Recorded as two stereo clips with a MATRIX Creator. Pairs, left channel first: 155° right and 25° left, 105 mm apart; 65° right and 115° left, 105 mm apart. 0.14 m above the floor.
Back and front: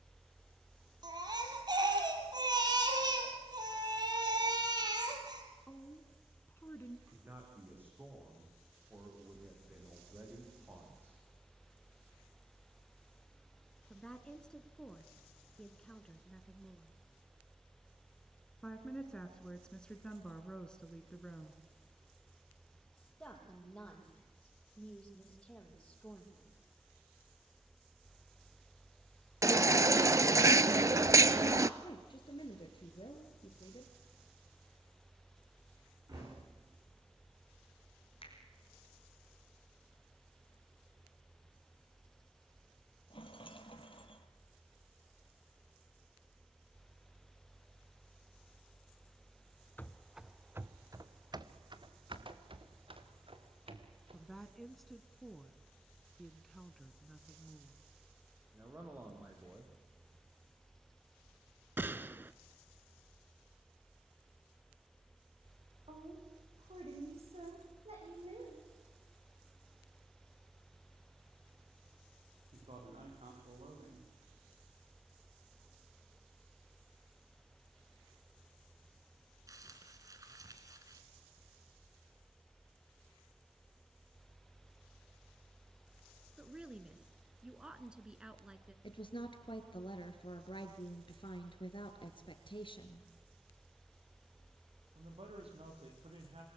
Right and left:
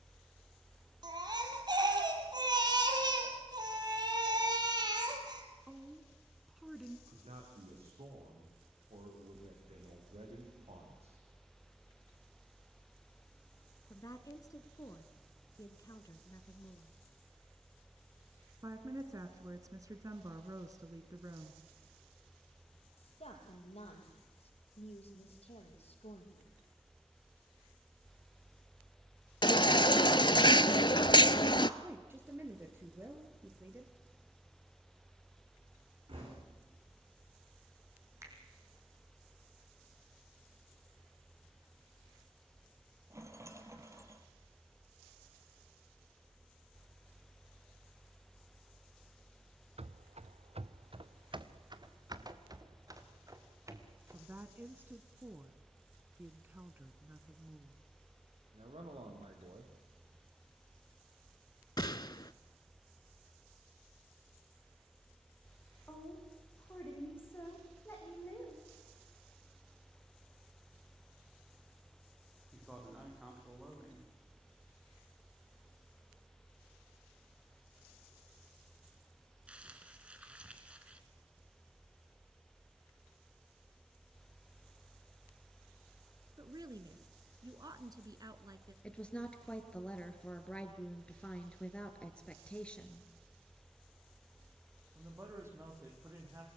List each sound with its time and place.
1.0 s a baby crying: 65° left, 3 m
5.7 s a woman speaking: 160° right, 1.6 m
7.1 s a man speaking: 95° left, 8 m
13.9 s a woman speaking: 80° right, 1.4 m
18.6 s a woman speaking: 125° left, 1.5 m
23.0 s a woman speaking: 75° right, 5 m
29.4 s a baby crying: 35° right, 0.7 m
31.8 s a woman speaking: 175° left, 2 m
36.1 s knocking: 75° left, 8 m
38.2 s a finger snap: 175° left, 4 m
43.1 s a rattle: 175° left, 1.9 m
49.8 s running footsteps: 130° left, 0.8 m; by 54.3 s 50° left, 3.5 m
54.1 s a woman speaking: 120° left, 1.0 m
58.5 s a man speaking: 95° left, 5 m
61.8 s a gunshot: 40° right, 0.5 m
65.9 s a woman speaking: straight ahead, 8 m
72.5 s a man speaking: 25° left, 7 m
79.5 s crumpling: 40° left, 1.9 m
86.4 s a woman speaking: 100° left, 1.3 m
88.8 s a woman speaking: 145° right, 1.9 m
95.0 s a man speaking: 45° left, 5 m